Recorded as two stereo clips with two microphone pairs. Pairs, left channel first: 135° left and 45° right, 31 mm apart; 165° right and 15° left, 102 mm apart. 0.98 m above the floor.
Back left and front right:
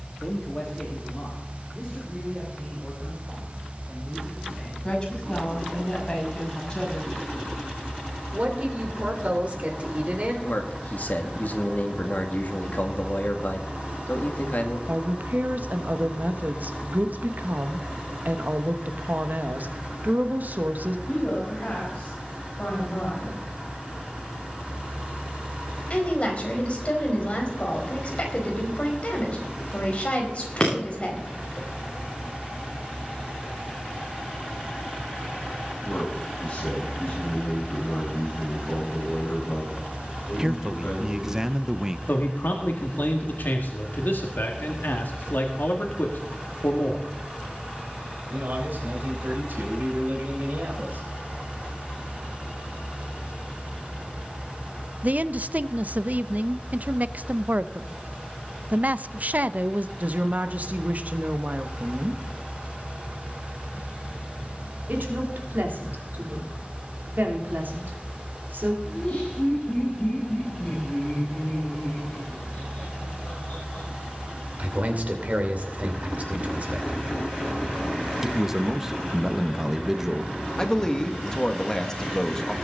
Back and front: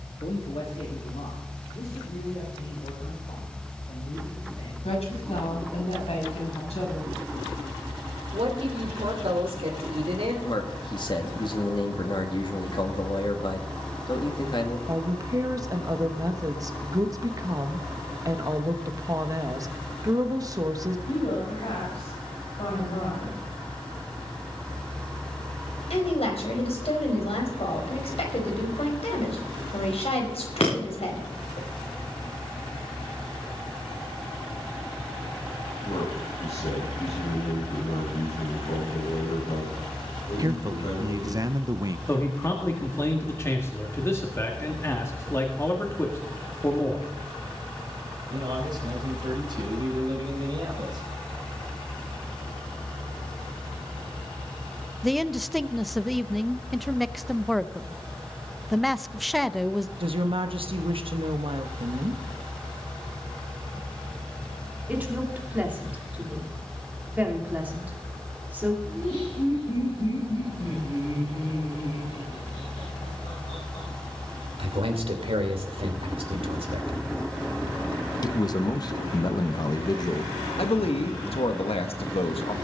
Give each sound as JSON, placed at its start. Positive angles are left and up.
{"t": 0.2, "sound": "a man speaking", "azimuth_deg": 180, "distance_m": 2.0}
{"t": 4.8, "sound": "a woman speaking", "azimuth_deg": -165, "distance_m": 6.0}
{"t": 8.3, "sound": "a woman speaking", "azimuth_deg": 0, "distance_m": 4.0}
{"t": 10.4, "sound": "a man speaking", "azimuth_deg": 165, "distance_m": 1.9}
{"t": 14.9, "sound": "a woman speaking", "azimuth_deg": -35, "distance_m": 1.2}
{"t": 21.1, "sound": "a woman speaking", "azimuth_deg": -175, "distance_m": 5.0}
{"t": 25.9, "sound": "a woman speaking", "azimuth_deg": -175, "distance_m": 4.5}
{"t": 30.6, "sound": "breaking glass", "azimuth_deg": -165, "distance_m": 7.5}
{"t": 35.8, "sound": "a man speaking", "azimuth_deg": -175, "distance_m": 9.0}
{"t": 40.4, "sound": "a man speaking", "azimuth_deg": 10, "distance_m": 0.7}
{"t": 42.1, "sound": "a man speaking", "azimuth_deg": 135, "distance_m": 1.8}
{"t": 48.3, "sound": "a man speaking", "azimuth_deg": -25, "distance_m": 3.5}
{"t": 55.0, "sound": "a man speaking", "azimuth_deg": -75, "distance_m": 0.5}
{"t": 60.0, "sound": "a woman speaking", "azimuth_deg": -10, "distance_m": 1.0}
{"t": 64.9, "sound": "a woman speaking", "azimuth_deg": -55, "distance_m": 3.0}
{"t": 68.8, "sound": "laughter", "azimuth_deg": -170, "distance_m": 6.0}
{"t": 74.6, "sound": "a man speaking", "azimuth_deg": -5, "distance_m": 3.0}
{"t": 78.2, "sound": "a man speaking", "azimuth_deg": -120, "distance_m": 0.8}
{"t": 80.6, "sound": "a man speaking", "azimuth_deg": -155, "distance_m": 1.2}